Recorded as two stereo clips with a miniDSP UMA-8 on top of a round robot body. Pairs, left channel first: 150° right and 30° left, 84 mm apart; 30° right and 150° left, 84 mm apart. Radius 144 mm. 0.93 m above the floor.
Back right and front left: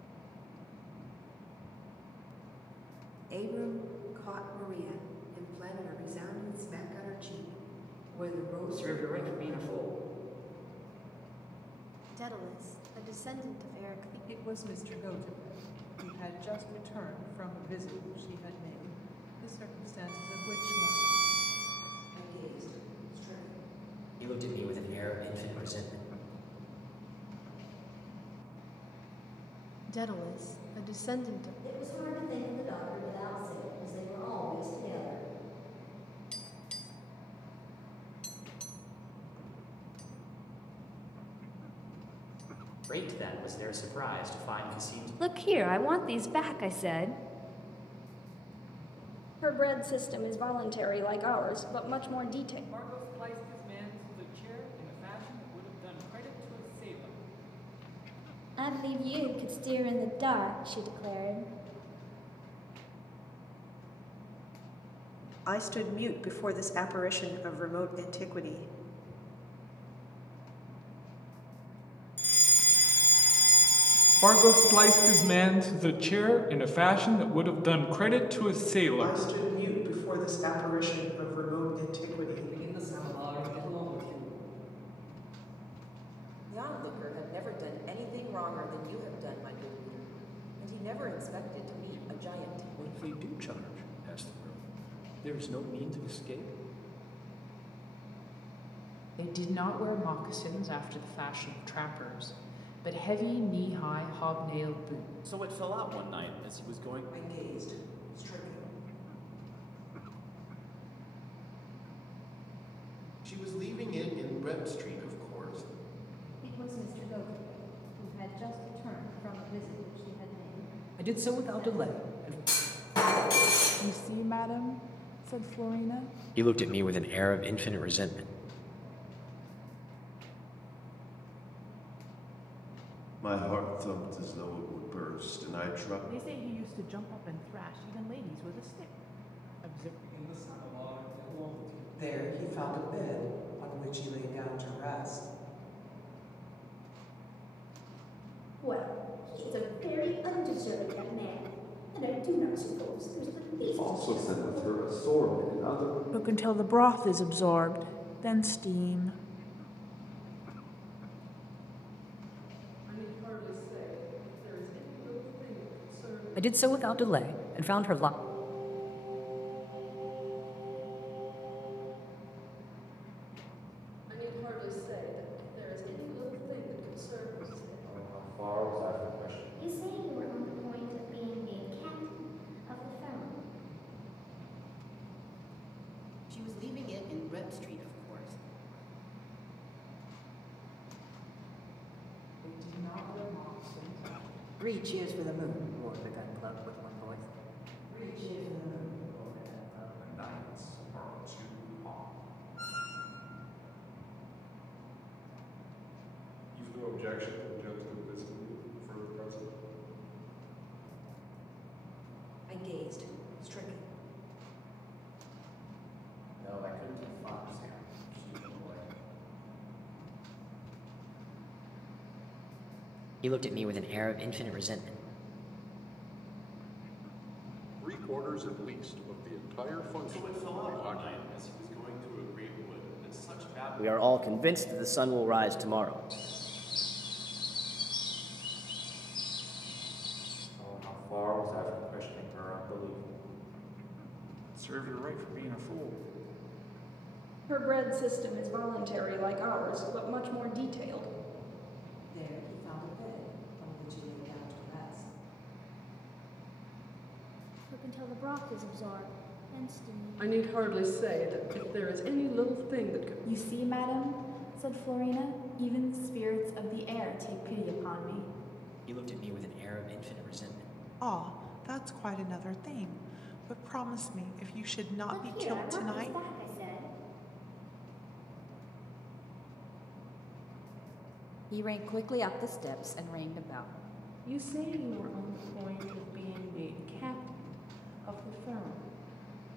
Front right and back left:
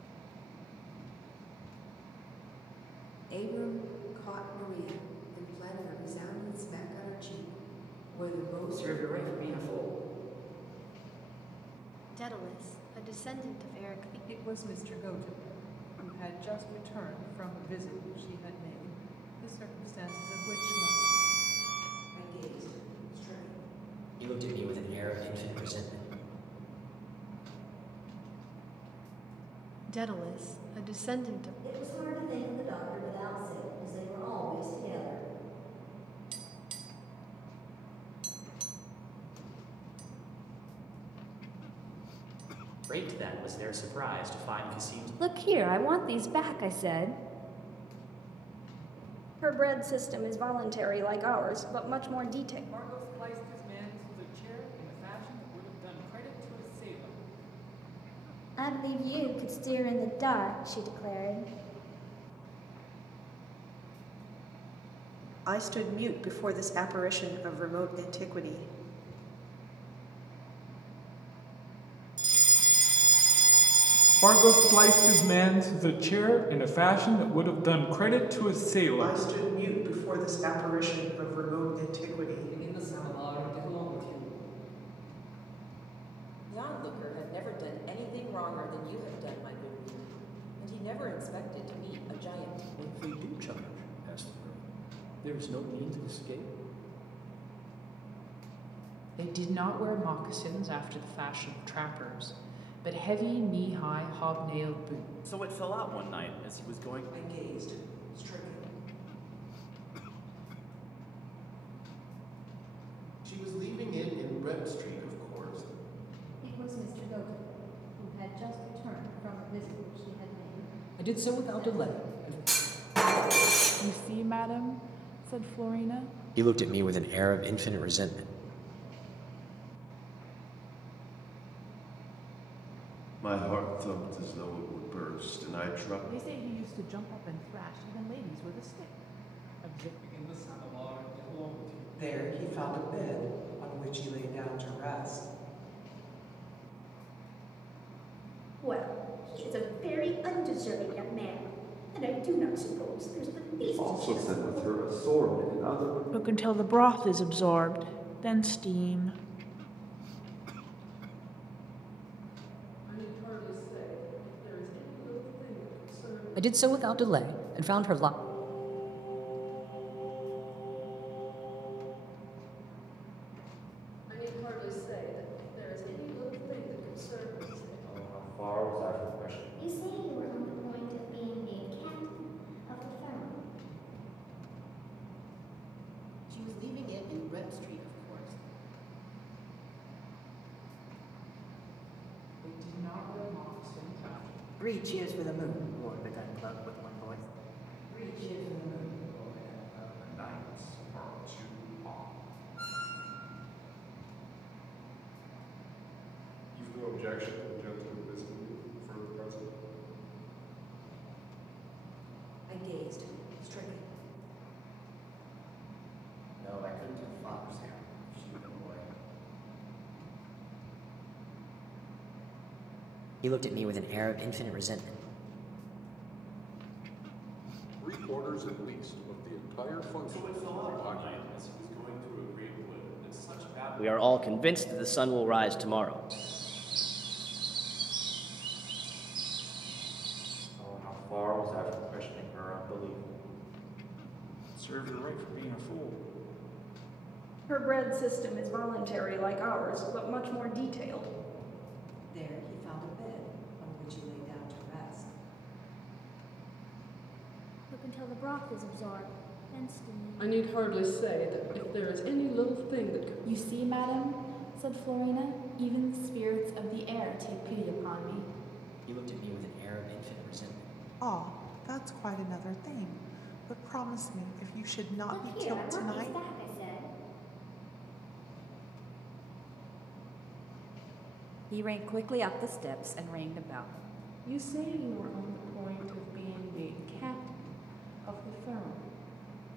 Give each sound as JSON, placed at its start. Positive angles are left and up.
{"t": 3.3, "sound": "a woman speaking", "azimuth_deg": -20, "distance_m": 1.5}
{"t": 8.6, "sound": "a man speaking", "azimuth_deg": 105, "distance_m": 2.0}
{"t": 12.1, "sound": "a woman speaking", "azimuth_deg": 45, "distance_m": 1.0}
{"t": 14.3, "sound": "a woman speaking", "azimuth_deg": -90, "distance_m": 1.3}
{"t": 20.1, "sound": "a violin", "azimuth_deg": 95, "distance_m": 3.0}
{"t": 22.1, "sound": "a woman speaking", "azimuth_deg": 5, "distance_m": 5.5}
{"t": 24.2, "sound": "a man speaking", "azimuth_deg": 160, "distance_m": 2.5}
{"t": 29.9, "sound": "a woman speaking", "azimuth_deg": -130, "distance_m": 0.8}
{"t": 31.6, "sound": "a woman speaking", "azimuth_deg": 165, "distance_m": 3.5}
{"t": 36.3, "sound": "tapping", "azimuth_deg": 130, "distance_m": 0.7}
{"t": 42.9, "sound": "a man speaking", "azimuth_deg": 180, "distance_m": 1.6}
{"t": 45.2, "sound": "a woman speaking", "azimuth_deg": 115, "distance_m": 0.6}
{"t": 49.4, "sound": "a woman speaking", "azimuth_deg": -165, "distance_m": 0.7}
{"t": 52.7, "sound": "a man speaking", "azimuth_deg": 100, "distance_m": 2.0}
{"t": 58.6, "sound": "a woman speaking", "azimuth_deg": 20, "distance_m": 0.8}
{"t": 65.5, "sound": "a woman speaking", "azimuth_deg": 170, "distance_m": 1.0}
{"t": 72.2, "sound": "a fire alarm", "azimuth_deg": 150, "distance_m": 2.5}
{"t": 74.2, "sound": "a man speaking", "azimuth_deg": -70, "distance_m": 0.9}
{"t": 79.0, "sound": "a woman speaking", "azimuth_deg": -170, "distance_m": 3.0}
{"t": 82.5, "sound": "a man speaking", "azimuth_deg": -20, "distance_m": 2.0}
{"t": 86.5, "sound": "a woman speaking", "azimuth_deg": -15, "distance_m": 2.0}
{"t": 92.8, "sound": "a man speaking", "azimuth_deg": 130, "distance_m": 1.1}
{"t": 99.2, "sound": "a woman speaking", "azimuth_deg": 180, "distance_m": 1.0}
{"t": 105.2, "sound": "a man speaking", "azimuth_deg": 30, "distance_m": 1.1}
{"t": 107.1, "sound": "a woman speaking", "azimuth_deg": 160, "distance_m": 5.0}
{"t": 113.2, "sound": "a man speaking", "azimuth_deg": 120, "distance_m": 3.0}
{"t": 116.4, "sound": "a woman speaking", "azimuth_deg": 155, "distance_m": 1.5}
{"t": 121.0, "sound": "a man speaking", "azimuth_deg": -35, "distance_m": 1.2}
{"t": 122.5, "sound": "a clunk", "azimuth_deg": -120, "distance_m": 2.0}
{"t": 123.8, "sound": "a woman speaking", "azimuth_deg": -150, "distance_m": 0.5}
{"t": 126.4, "sound": "a man speaking", "azimuth_deg": 145, "distance_m": 0.5}
{"t": 133.2, "sound": "a man speaking", "azimuth_deg": -95, "distance_m": 1.5}
{"t": 136.1, "sound": "a woman speaking", "azimuth_deg": 100, "distance_m": 0.5}
{"t": 140.0, "sound": "a man speaking", "azimuth_deg": 70, "distance_m": 5.5}
{"t": 141.9, "sound": "a woman speaking", "azimuth_deg": -95, "distance_m": 3.5}
{"t": 148.6, "sound": "a woman speaking", "azimuth_deg": -120, "distance_m": 4.0}
{"t": 153.6, "sound": "a man speaking", "azimuth_deg": -160, "distance_m": 1.5}
{"t": 156.1, "sound": "a woman speaking", "azimuth_deg": -100, "distance_m": 0.5}
{"t": 162.9, "sound": "a woman speaking", "azimuth_deg": -35, "distance_m": 5.0}
{"t": 166.4, "sound": "a man speaking", "azimuth_deg": 150, "distance_m": 0.5}
{"t": 168.2, "sound": "singing", "azimuth_deg": 0, "distance_m": 1.6}
{"t": 174.1, "sound": "a woman speaking", "azimuth_deg": 10, "distance_m": 3.0}
{"t": 177.9, "sound": "a man speaking", "azimuth_deg": 20, "distance_m": 1.9}
{"t": 179.6, "sound": "a woman speaking", "azimuth_deg": -35, "distance_m": 5.5}
{"t": 186.3, "sound": "a man speaking", "azimuth_deg": 120, "distance_m": 1.8}
{"t": 192.4, "sound": "a woman speaking", "azimuth_deg": -165, "distance_m": 4.0}
{"t": 194.6, "sound": "a man speaking", "azimuth_deg": 15, "distance_m": 1.6}
{"t": 197.9, "sound": "a man speaking", "azimuth_deg": -5, "distance_m": 4.0}
{"t": 200.0, "sound": "a man speaking", "azimuth_deg": -95, "distance_m": 3.5}
{"t": 202.6, "sound": "a squeak", "azimuth_deg": -95, "distance_m": 5.0}
{"t": 206.5, "sound": "a man speaking", "azimuth_deg": 90, "distance_m": 4.0}
{"t": 212.5, "sound": "a woman speaking", "azimuth_deg": 115, "distance_m": 3.5}
{"t": 216.4, "sound": "a man speaking", "azimuth_deg": 90, "distance_m": 4.0}
{"t": 223.2, "sound": "a man speaking", "azimuth_deg": 105, "distance_m": 0.6}
{"t": 227.8, "sound": "a man speaking", "azimuth_deg": -50, "distance_m": 1.4}
{"t": 230.1, "sound": "a man speaking", "azimuth_deg": 130, "distance_m": 4.0}
{"t": 233.8, "sound": "a man speaking", "azimuth_deg": 45, "distance_m": 0.5}
{"t": 236.1, "sound": "a bird", "azimuth_deg": 180, "distance_m": 0.8}
{"t": 240.6, "sound": "a man speaking", "azimuth_deg": -105, "distance_m": 2.5}
{"t": 244.4, "sound": "a man speaking", "azimuth_deg": -20, "distance_m": 1.3}
{"t": 247.5, "sound": "a woman speaking", "azimuth_deg": 40, "distance_m": 1.5}
{"t": 252.1, "sound": "a woman speaking", "azimuth_deg": -115, "distance_m": 2.0}
{"t": 257.7, "sound": "a woman speaking", "azimuth_deg": 25, "distance_m": 0.7}
{"t": 260.2, "sound": "a woman speaking", "azimuth_deg": -35, "distance_m": 1.2}
{"t": 263.2, "sound": "a woman speaking", "azimuth_deg": 150, "distance_m": 1.5}
{"t": 268.9, "sound": "a man speaking", "azimuth_deg": 115, "distance_m": 1.1}
{"t": 271.0, "sound": "a woman speaking", "azimuth_deg": -70, "distance_m": 0.8}
{"t": 275.1, "sound": "a woman speaking", "azimuth_deg": -15, "distance_m": 2.5}
{"t": 281.5, "sound": "a woman speaking", "azimuth_deg": -160, "distance_m": 0.6}
{"t": 284.2, "sound": "a woman speaking", "azimuth_deg": 95, "distance_m": 1.6}